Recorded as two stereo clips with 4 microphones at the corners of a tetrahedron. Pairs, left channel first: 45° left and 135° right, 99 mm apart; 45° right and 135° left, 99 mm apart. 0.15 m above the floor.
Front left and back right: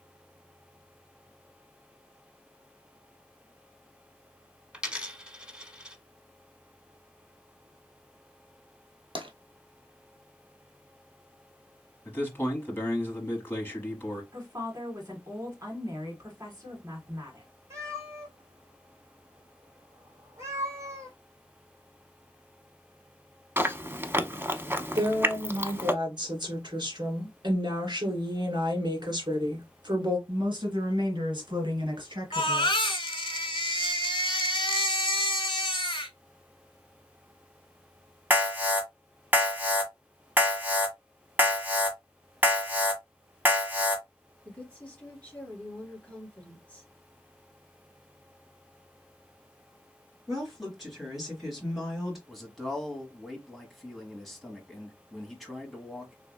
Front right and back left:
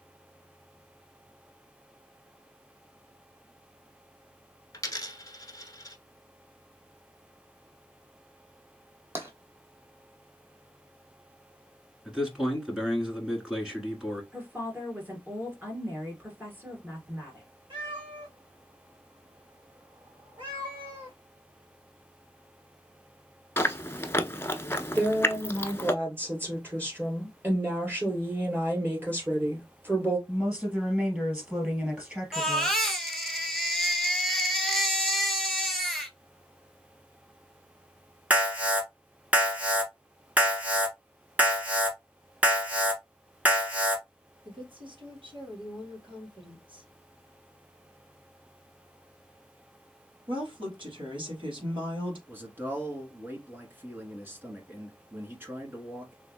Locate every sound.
4.7 s a dropped coin: 60° right, 0.8 m
9.2 s tapping: 160° right, 1.1 m
12.1 s a man speaking: 60° left, 1.1 m
14.3 s a woman speaking: 170° right, 1.9 m
17.7 s a cat meowing: 165° left, 2.5 m
23.6 s chewing: 85° right, 0.5 m
24.9 s a woman speaking: 165° right, 2 m
30.3 s a woman speaking: 150° right, 2.5 m
32.3 s a baby crying: 45° left, 1.1 m
38.3 s an alarm: 175° right, 1.4 m
44.5 s a woman speaking: 120° left, 2.5 m
50.3 s a woman speaking: 135° left, 3 m
52.3 s a man speaking: 130° left, 1.3 m